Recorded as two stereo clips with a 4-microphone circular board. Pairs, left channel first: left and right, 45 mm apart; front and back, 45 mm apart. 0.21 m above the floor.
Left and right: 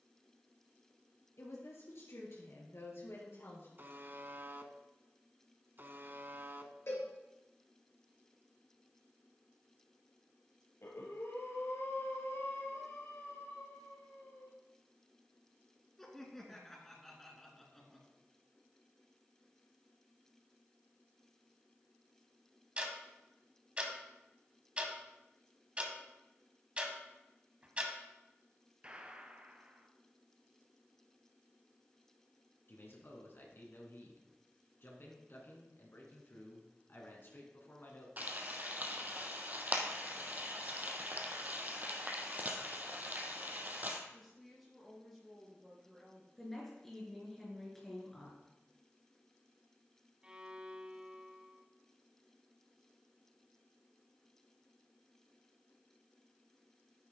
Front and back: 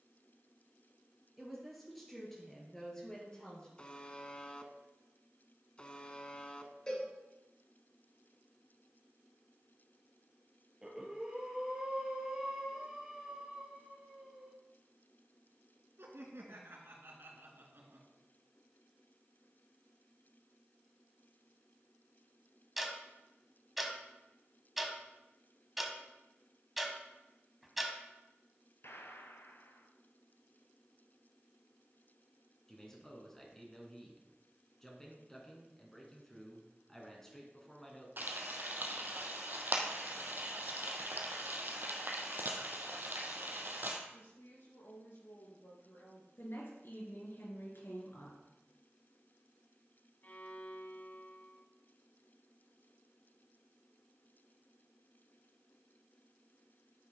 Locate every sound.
1.4 s a woman speaking: 95° left, 4.5 m; by 3.7 s 70° left, 4.5 m
3.8 s a buzzer: 60° right, 0.9 m
6.9 s a cowbell: 75° left, 3 m
10.8 s breathing: 110° left, 3 m
16.0 s laughter: 175° left, 2.5 m
22.8 s ticking: 95° right, 1.5 m
28.8 s a gunshot: 20° right, 1.0 m
32.7 s a man speaking: 80° left, 2.5 m
38.2 s frying: 135° right, 1.5 m
44.1 s a woman speaking: 5° left, 5 m
46.4 s a woman speaking: 10° left, 3.5 m
50.2 s a violin: 20° right, 0.7 m